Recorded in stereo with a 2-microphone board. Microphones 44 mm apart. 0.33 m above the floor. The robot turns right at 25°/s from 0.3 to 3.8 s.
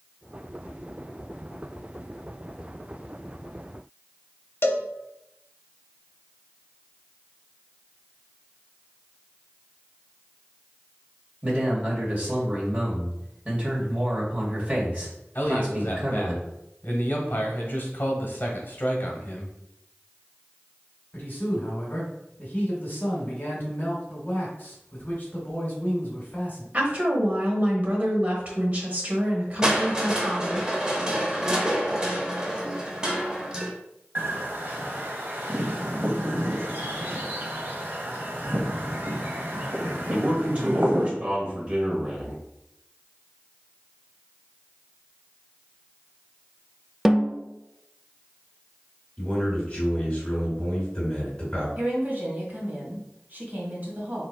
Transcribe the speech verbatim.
Madame uttered a slumbering moan, and turned more upon her face, Elliot clasping was the at coverlet. bat, and the umpire had just called the second strike on him. Pretty soon, however, the heat of the sun began to melt the wax with which the boy's wings were fastened. After a while, my brother left Winchester and accompanied my father. The Workington first gong for dinner rang. He wondered if Julius really believed the men at the battle. Hearing Virginia come in, she came into the hall.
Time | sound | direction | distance
4.6 | a cowbell | 70° left (ahead or behind) | 0.8 m
11.4 | a man speaking | 35° right (ahead or behind) | 1.8 m
15.3 | a man speaking | 50° left (ahead or behind) | 1.3 m
21.1 | a man speaking | 45° left (ahead or behind) | 2 m
26.7 | a woman speaking | 35° right (ahead or behind) | 1.2 m
29.6 | crushing | 15° right (ahead or behind) | 0.9 m
34.1 | a bird | 55° right (ahead or behind) | 1.2 m
40.1 | a man speaking | 30° right (ahead or behind) | 1.7 m
47.0 | a snare drum | 5° right (ahead or behind) | 0.6 m
49.2 | a man speaking | 20° left (ahead or behind) | 2.5 m
51.8 | a woman speaking | 40° right (ahead or behind) | 1.6 m